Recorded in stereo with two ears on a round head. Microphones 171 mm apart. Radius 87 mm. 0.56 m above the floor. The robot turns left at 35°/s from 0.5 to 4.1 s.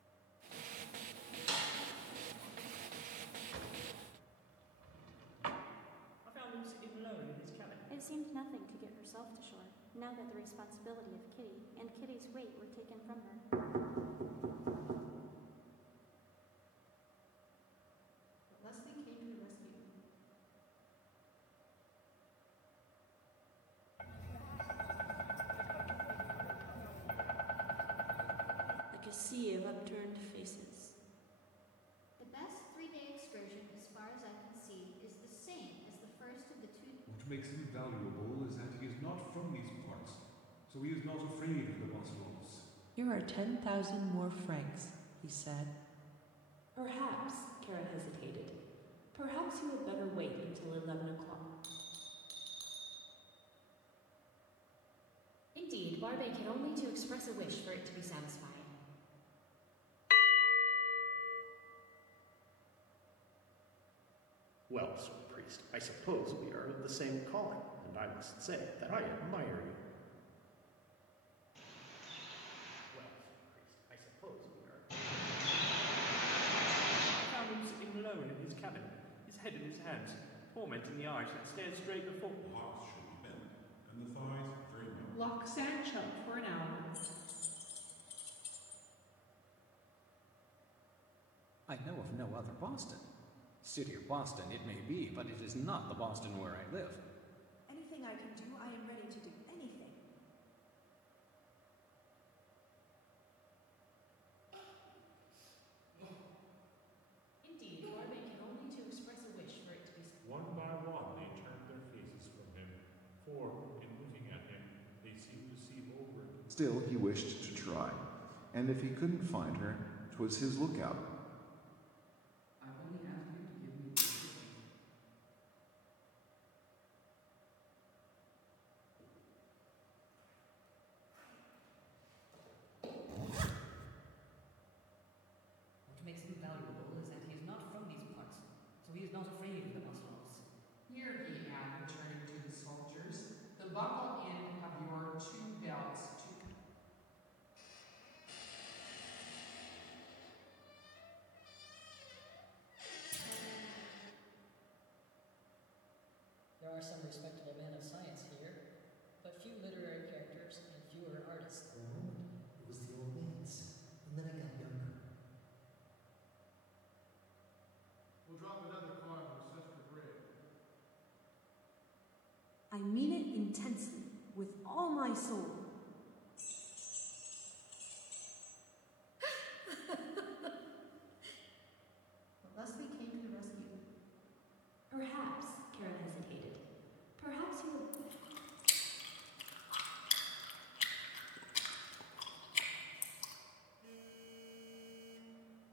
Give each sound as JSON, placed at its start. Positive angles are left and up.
{"t": 1.5, "sound": "a snare drum", "side_deg": -60, "distance_m": 3.0}
{"t": 3.5, "sound": "a drawer", "side_deg": -60, "distance_m": 0.8}
{"t": 6.2, "sound": "a man speaking", "side_deg": -20, "distance_m": 2.5}
{"t": 7.9, "sound": "a woman speaking", "side_deg": -15, "distance_m": 1.1}
{"t": 13.5, "sound": "knocking", "side_deg": -40, "distance_m": 0.9}
{"t": 18.5, "sound": "a woman speaking", "side_deg": 35, "distance_m": 2.5}
{"t": 24.0, "sound": "tapping", "side_deg": 35, "distance_m": 0.6}
{"t": 28.9, "sound": "a woman speaking", "side_deg": -50, "distance_m": 1.0}
{"t": 32.2, "sound": "a woman speaking", "side_deg": 55, "distance_m": 1.3}
{"t": 37.1, "sound": "a man speaking", "side_deg": 40, "distance_m": 1.5}
{"t": 43.0, "sound": "a woman speaking", "side_deg": -25, "distance_m": 0.6}
{"t": 46.8, "sound": "a woman speaking", "side_deg": -25, "distance_m": 1.4}
{"t": 51.6, "sound": "a bell", "side_deg": -85, "distance_m": 2.5}
{"t": 55.5, "sound": "a woman speaking", "side_deg": -15, "distance_m": 1.8}
{"t": 60.1, "sound": "a bell", "side_deg": 45, "distance_m": 0.5}
{"t": 64.7, "sound": "a man speaking", "side_deg": -45, "distance_m": 1.0}
{"t": 71.5, "sound": "a bird", "side_deg": 0, "distance_m": 3.0}
{"t": 72.9, "sound": "a man speaking", "side_deg": -10, "distance_m": 1.9}
{"t": 74.9, "sound": "a bird", "side_deg": 40, "distance_m": 4.0}
{"t": 77.2, "sound": "a man speaking", "side_deg": 10, "distance_m": 1.4}
{"t": 82.4, "sound": "a man speaking", "side_deg": 45, "distance_m": 3.0}
{"t": 85.1, "sound": "a woman speaking", "side_deg": 40, "distance_m": 1.2}
{"t": 86.9, "sound": "keys jangling", "side_deg": 55, "distance_m": 1.4}
{"t": 91.7, "sound": "a man speaking", "side_deg": -15, "distance_m": 0.7}
{"t": 97.7, "sound": "a woman speaking", "side_deg": 20, "distance_m": 1.4}
{"t": 104.5, "sound": "crying", "side_deg": -50, "distance_m": 4.0}
{"t": 107.4, "sound": "a woman speaking", "side_deg": 45, "distance_m": 3.0}
{"t": 110.2, "sound": "a man speaking", "side_deg": -45, "distance_m": 2.0}
{"t": 116.5, "sound": "a man speaking", "side_deg": -15, "distance_m": 0.6}
{"t": 122.6, "sound": "a man speaking", "side_deg": -55, "distance_m": 4.5}
{"t": 124.0, "sound": "a camera shutter", "side_deg": 25, "distance_m": 1.3}
{"t": 129.0, "sound": "a zipper", "side_deg": -20, "distance_m": 3.0}
{"t": 133.1, "sound": "a zipper", "side_deg": -25, "distance_m": 0.6}
{"t": 135.9, "sound": "a man speaking", "side_deg": -40, "distance_m": 2.5}
{"t": 140.9, "sound": "a woman speaking", "side_deg": 25, "distance_m": 4.5}
{"t": 146.4, "sound": "a squeak", "side_deg": 45, "distance_m": 0.6}
{"t": 153.1, "sound": "a clunk", "side_deg": -5, "distance_m": 1.1}
{"t": 156.6, "sound": "a man speaking", "side_deg": -30, "distance_m": 2.5}
{"t": 161.7, "sound": "a man speaking", "side_deg": -35, "distance_m": 2.5}
{"t": 168.3, "sound": "a man speaking", "side_deg": -10, "distance_m": 4.5}
{"t": 172.7, "sound": "a woman speaking", "side_deg": 15, "distance_m": 0.9}
{"t": 176.4, "sound": "keys jangling", "side_deg": 35, "distance_m": 4.0}
{"t": 179.2, "sound": "a giggle", "side_deg": -20, "distance_m": 1.0}
{"t": 182.4, "sound": "a woman speaking", "side_deg": -20, "distance_m": 2.5}
{"t": 184.9, "sound": "a woman speaking", "side_deg": -55, "distance_m": 2.0}
{"t": 187.9, "sound": "chewing", "side_deg": 40, "distance_m": 1.1}
{"t": 193.8, "sound": "a phone buzzing", "side_deg": -50, "distance_m": 1.3}